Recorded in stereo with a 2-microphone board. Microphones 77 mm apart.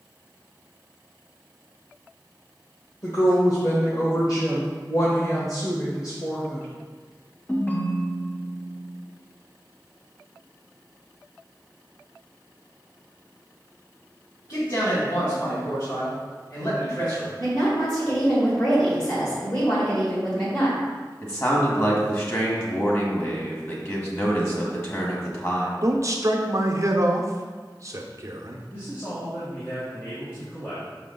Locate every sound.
3.0 s a woman speaking: 45° left (ahead or behind), 1.3 m
7.5 s a ringtone: 20° left (ahead or behind), 0.7 m
14.5 s a man speaking: 55° left (ahead or behind), 3 m
17.4 s a woman speaking: 55° left (ahead or behind), 1.9 m
21.2 s a man speaking: 40° left (ahead or behind), 1.6 m
25.8 s a man speaking: 40° right (ahead or behind), 0.9 m
28.7 s a man speaking: 30° left (ahead or behind), 1.6 m